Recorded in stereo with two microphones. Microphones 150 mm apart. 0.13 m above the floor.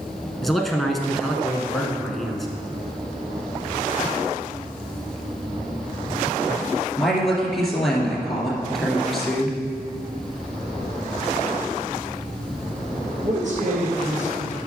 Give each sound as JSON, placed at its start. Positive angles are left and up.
{"t": 0.4, "sound": "a man speaking", "side_deg": 0, "distance_m": 1.1}
{"t": 7.0, "sound": "a woman speaking", "side_deg": 0, "distance_m": 2.0}
{"t": 13.2, "sound": "a man speaking", "side_deg": -55, "distance_m": 3.0}